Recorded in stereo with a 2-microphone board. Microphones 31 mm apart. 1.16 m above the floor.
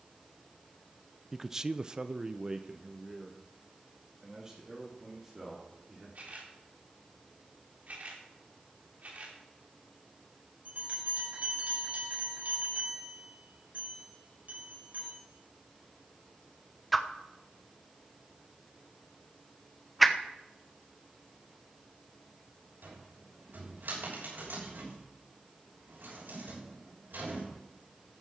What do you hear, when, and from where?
1.3 s a man speaking: 10° right (ahead or behind), 0.6 m; by 6.0 s 20° right (ahead or behind), 3.5 m
6.2 s a camera shutter: 50° right (ahead or behind), 3 m
10.7 s a bell: 50° right (ahead or behind), 7 m
16.9 s a whoosh: centre (ahead or behind), 0.9 m
22.8 s a cupboard door: 85° right, 6.5 m